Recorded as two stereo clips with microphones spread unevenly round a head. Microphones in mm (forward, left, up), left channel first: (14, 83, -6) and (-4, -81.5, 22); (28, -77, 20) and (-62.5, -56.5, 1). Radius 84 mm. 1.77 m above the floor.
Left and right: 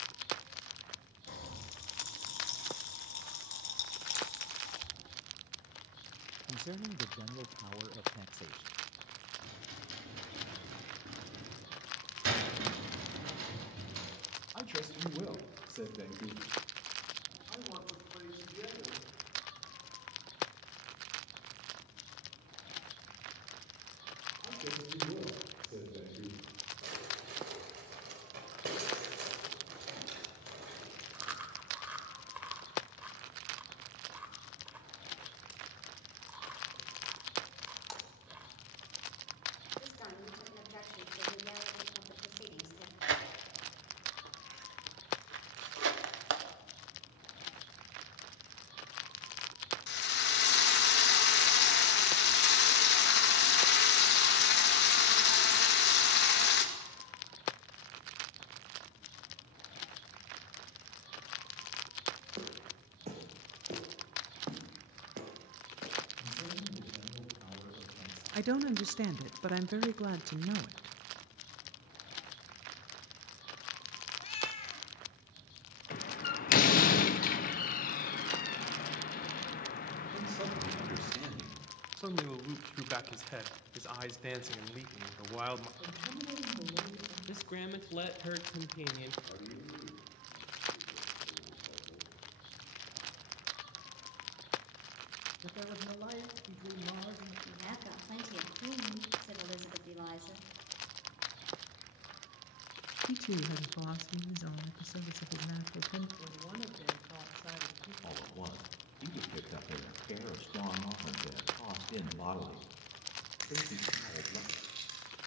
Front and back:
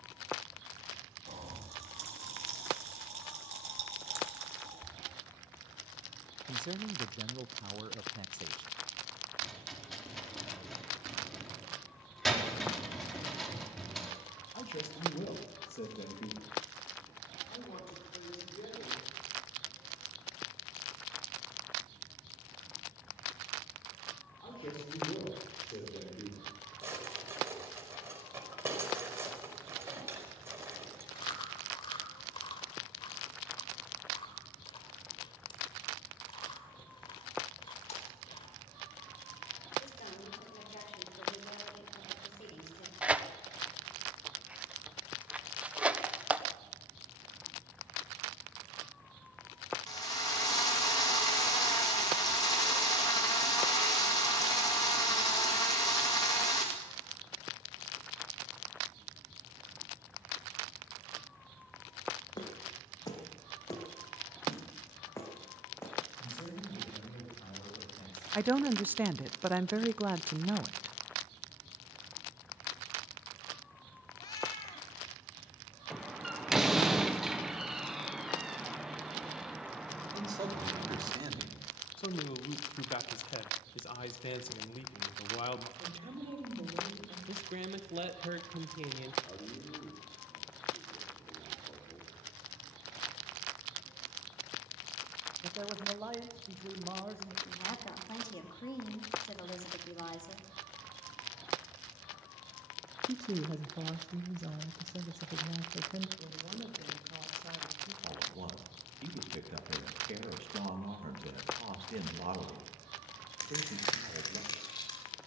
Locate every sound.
1.3 s a pop: 125° left, 3 m
6.5 s a man speaking: 150° right, 0.6 m
9.4 s a rattle: 100° right, 4.5 m
14.5 s a man speaking: 15° right, 3 m
17.5 s a man speaking: 15° right, 6.5 m
24.4 s a man speaking: 45° right, 6.5 m
26.8 s a drawer: 125° right, 5.5 m
31.1 s chewing: 20° right, 3 m
37.9 s a splash: 5° right, 3 m
39.8 s a woman speaking: 10° left, 6.5 m
43.0 s tearing paper: 115° right, 1.4 m
49.9 s a drill: 55° left, 2.5 m
62.4 s footsteps: 45° right, 5 m; by 65.9 s 70° right, 6 m
66.2 s a man speaking: 35° right, 9.5 m
68.3 s a woman speaking: 115° right, 0.5 m
74.2 s a cat meowing: 25° left, 2.5 m
75.9 s a door slam: 65° left, 0.7 m
80.1 s a man speaking: 145° right, 4.5 m
82.0 s a man speaking: 15° right, 1.4 m
85.8 s a woman speaking: 165° right, 5.5 m
87.3 s a man speaking: 135° left, 1.4 m
89.2 s a man speaking: 55° left, 4.5 m
95.4 s a man speaking: 130° right, 1.6 m
97.5 s a woman speaking: 50° right, 3 m
103.1 s a woman speaking: 95° left, 1.0 m
106.2 s a woman speaking: 175° right, 3 m
108.0 s a man speaking: 145° left, 3 m
113.4 s a crack: 40° right, 3.5 m